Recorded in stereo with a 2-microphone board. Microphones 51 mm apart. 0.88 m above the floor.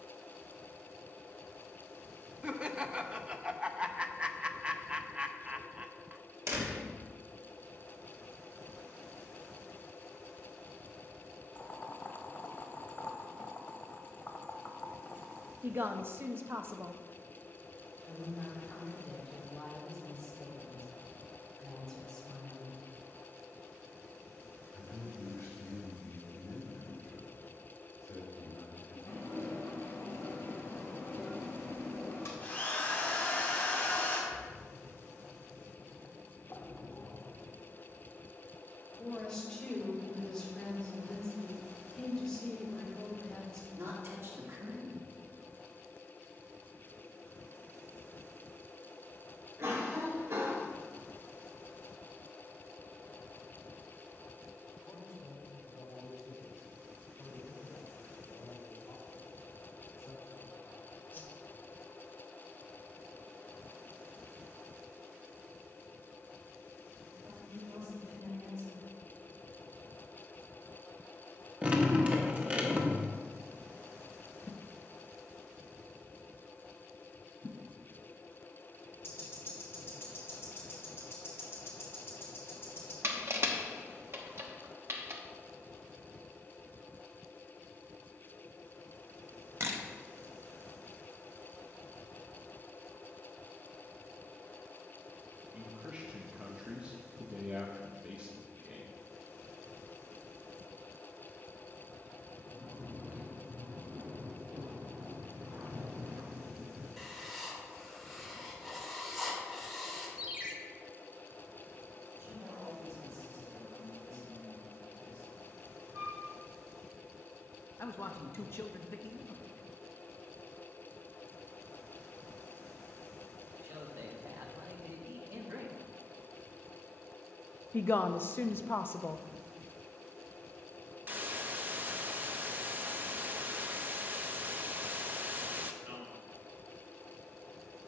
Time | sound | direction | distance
2.4 | laughter | 20° right (ahead or behind) | 0.6 m
6.5 | a door slam | 65° right (ahead or behind) | 1.5 m
11.6 | boiling | 40° left (ahead or behind) | 0.8 m
15.6 | a woman speaking | 45° right (ahead or behind) | 0.6 m
18.0 | a woman speaking | 15° left (ahead or behind) | 2.5 m
24.7 | a man speaking | 75° left (ahead or behind) | 3.5 m
29.1 | dishes clattering | 60° left (ahead or behind) | 2.5 m
32.4 | a drill | 35° left (ahead or behind) | 2 m
34.3 | a splash | 40° left (ahead or behind) | 1.1 m
39.0 | a woman speaking | 10° left (ahead or behind) | 2.5 m
43.8 | a woman speaking | 55° right (ahead or behind) | 1.9 m
49.6 | a cough | 70° right (ahead or behind) | 4 m
54.8 | a man speaking | 60° left (ahead or behind) | 3.5 m
61.1 | a whoosh | 40° left (ahead or behind) | 0.9 m
67.1 | a woman speaking | 75° right (ahead or behind) | 4.5 m
71.6 | dripping | 25° right (ahead or behind) | 1.3 m
74.5 | a whoosh | 55° left (ahead or behind) | 0.7 m
79.0 | ticking | 50° left (ahead or behind) | 3 m
83.0 | crushing | 55° right (ahead or behind) | 0.9 m
89.6 | a camera shutter | 60° right (ahead or behind) | 1.0 m
95.5 | a man speaking | 25° right (ahead or behind) | 0.8 m
102.5 | snoring | 40° right (ahead or behind) | 1.9 m
107.0 | writing | centre (ahead or behind) | 2.0 m
110.2 | a ringtone | 25° right (ahead or behind) | 1.2 m
112.2 | a man speaking | 75° right (ahead or behind) | 4 m
115.9 | a flute | 75° right (ahead or behind) | 4 m
117.8 | a man speaking | 55° left (ahead or behind) | 0.9 m
123.5 | a man speaking | 60° right (ahead or behind) | 1.3 m
127.7 | a woman speaking | 45° left (ahead or behind) | 0.5 m
131.1 | a hiss | 40° right (ahead or behind) | 0.6 m
135.8 | a man speaking | 70° right (ahead or behind) | 3 m